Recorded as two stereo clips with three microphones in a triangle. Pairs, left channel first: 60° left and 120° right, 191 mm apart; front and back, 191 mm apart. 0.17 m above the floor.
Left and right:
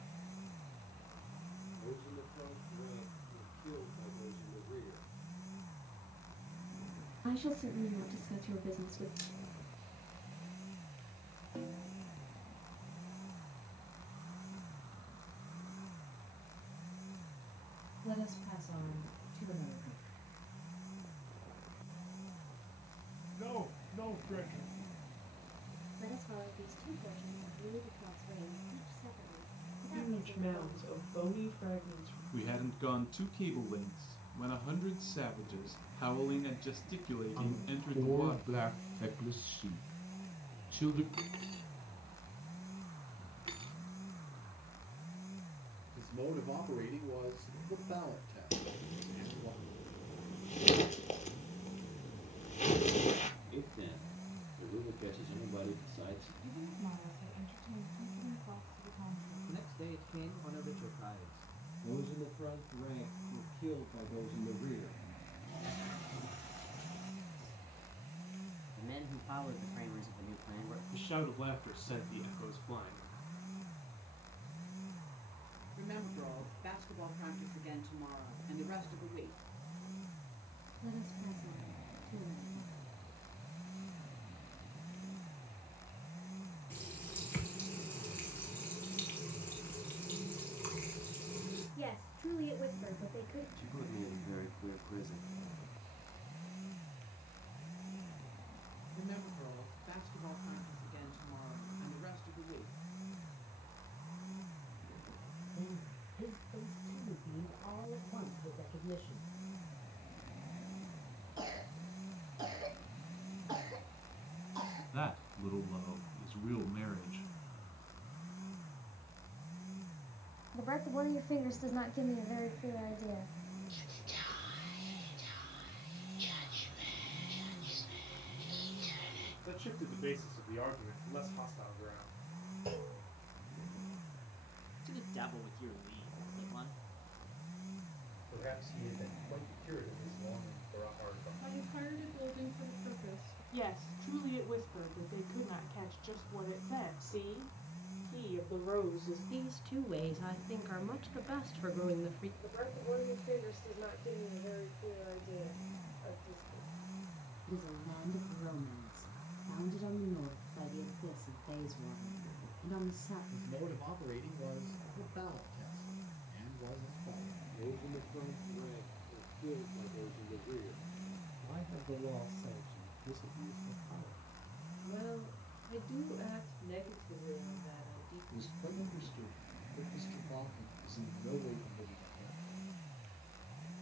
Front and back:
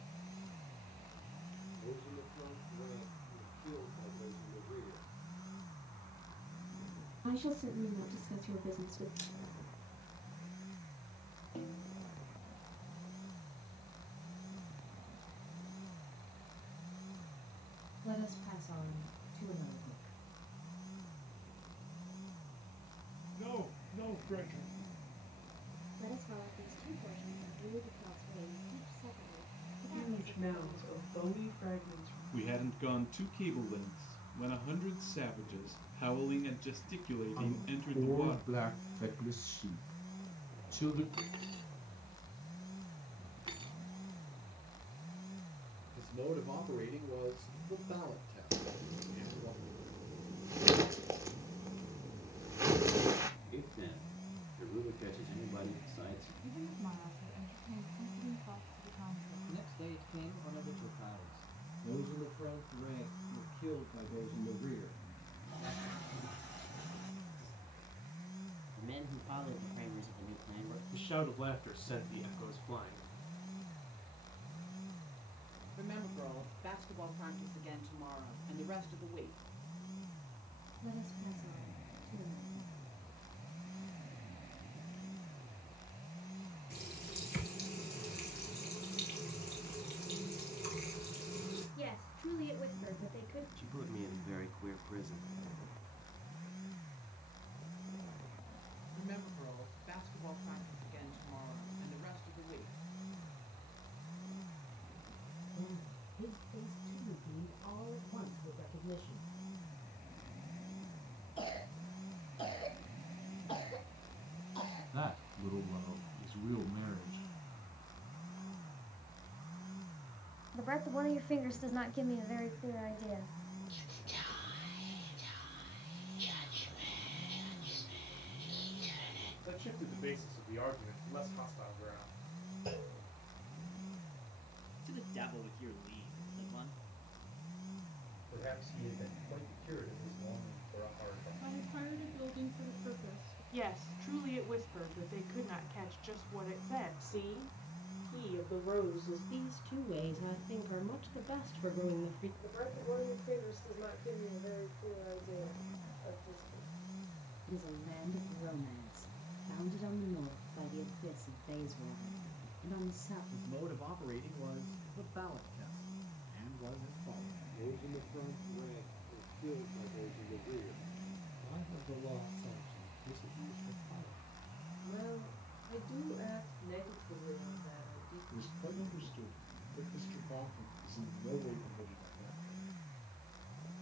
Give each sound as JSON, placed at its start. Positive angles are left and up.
{"t": 1.8, "sound": "a man speaking", "azimuth_deg": 20, "distance_m": 6.0}
{"t": 7.2, "sound": "a woman speaking", "azimuth_deg": -150, "distance_m": 1.7}
{"t": 9.2, "sound": "a camera shutter", "azimuth_deg": 40, "distance_m": 2.5}
{"t": 11.6, "sound": "a snare drum", "azimuth_deg": -45, "distance_m": 1.6}
{"t": 18.0, "sound": "a woman speaking", "azimuth_deg": 15, "distance_m": 6.0}
{"t": 23.4, "sound": "a man speaking", "azimuth_deg": -15, "distance_m": 3.0}
{"t": 26.0, "sound": "a woman speaking", "azimuth_deg": -120, "distance_m": 3.0}
{"t": 29.9, "sound": "a woman speaking", "azimuth_deg": 5, "distance_m": 4.0}
{"t": 32.3, "sound": "a man speaking", "azimuth_deg": 5, "distance_m": 1.8}
{"t": 37.4, "sound": "a woman speaking", "azimuth_deg": -50, "distance_m": 1.4}
{"t": 41.1, "sound": "cutlery clinking", "azimuth_deg": -145, "distance_m": 0.7}
{"t": 46.0, "sound": "a man speaking", "azimuth_deg": -145, "distance_m": 3.0}
{"t": 48.5, "sound": "a whoosh", "azimuth_deg": 105, "distance_m": 0.8}
{"t": 53.5, "sound": "a man speaking", "azimuth_deg": -75, "distance_m": 3.0}
{"t": 56.4, "sound": "a woman speaking", "azimuth_deg": -115, "distance_m": 1.7}
{"t": 59.5, "sound": "a man speaking", "azimuth_deg": -45, "distance_m": 1.9}
{"t": 61.8, "sound": "a man speaking", "azimuth_deg": 0, "distance_m": 2.5}
{"t": 65.5, "sound": "a toilet flushing", "azimuth_deg": 5, "distance_m": 5.0}
{"t": 68.7, "sound": "a man speaking", "azimuth_deg": -170, "distance_m": 1.3}
{"t": 70.9, "sound": "a man speaking", "azimuth_deg": 35, "distance_m": 1.8}
{"t": 75.8, "sound": "a woman speaking", "azimuth_deg": -105, "distance_m": 3.5}
{"t": 80.8, "sound": "a woman speaking", "azimuth_deg": -125, "distance_m": 4.0}
{"t": 86.7, "sound": "a running tap", "azimuth_deg": -20, "distance_m": 3.0}
{"t": 91.8, "sound": "a woman speaking", "azimuth_deg": -15, "distance_m": 2.5}
{"t": 93.6, "sound": "a man speaking", "azimuth_deg": 95, "distance_m": 1.2}
{"t": 99.0, "sound": "a woman speaking", "azimuth_deg": -5, "distance_m": 3.5}
{"t": 105.5, "sound": "a man speaking", "azimuth_deg": -15, "distance_m": 4.0}
{"t": 111.4, "sound": "a cough", "azimuth_deg": -55, "distance_m": 2.5}
{"t": 114.9, "sound": "a man speaking", "azimuth_deg": 140, "distance_m": 1.9}
{"t": 120.5, "sound": "a woman speaking", "azimuth_deg": 80, "distance_m": 1.1}
{"t": 123.7, "sound": "whispering", "azimuth_deg": 25, "distance_m": 6.5}
{"t": 129.4, "sound": "a man speaking", "azimuth_deg": 5, "distance_m": 6.5}
{"t": 132.7, "sound": "a clunk", "azimuth_deg": -150, "distance_m": 4.0}
{"t": 134.8, "sound": "a man speaking", "azimuth_deg": 5, "distance_m": 1.5}
{"t": 138.3, "sound": "a man speaking", "azimuth_deg": 25, "distance_m": 7.0}
{"t": 141.4, "sound": "a woman speaking", "azimuth_deg": -125, "distance_m": 2.0}
{"t": 143.5, "sound": "a woman speaking", "azimuth_deg": 95, "distance_m": 1.4}
{"t": 147.0, "sound": "a woman speaking", "azimuth_deg": 25, "distance_m": 6.0}
{"t": 149.3, "sound": "a woman speaking", "azimuth_deg": -35, "distance_m": 1.6}
{"t": 152.4, "sound": "a woman speaking", "azimuth_deg": 25, "distance_m": 6.0}
{"t": 157.5, "sound": "a woman speaking", "azimuth_deg": -5, "distance_m": 3.0}
{"t": 163.3, "sound": "a man speaking", "azimuth_deg": -105, "distance_m": 2.5}
{"t": 167.6, "sound": "a man speaking", "azimuth_deg": 10, "distance_m": 7.0}
{"t": 171.4, "sound": "a man speaking", "azimuth_deg": -50, "distance_m": 2.0}
{"t": 174.8, "sound": "a woman speaking", "azimuth_deg": 20, "distance_m": 4.0}
{"t": 178.3, "sound": "a man speaking", "azimuth_deg": 40, "distance_m": 4.5}